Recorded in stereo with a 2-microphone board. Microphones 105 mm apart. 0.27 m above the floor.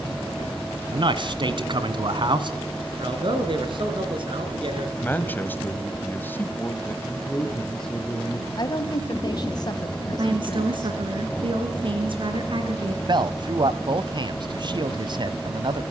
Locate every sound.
0.9 s a man speaking: 50° right (ahead or behind), 2 m
3.0 s a man speaking: 50° right (ahead or behind), 4.5 m
5.0 s a man speaking: 20° left (ahead or behind), 1.3 m
7.0 s a man speaking: 5° left (ahead or behind), 3 m
8.6 s a woman speaking: 40° left (ahead or behind), 1.5 m
10.2 s a woman speaking: 50° right (ahead or behind), 3.5 m
13.1 s a man speaking: 45° right (ahead or behind), 1.4 m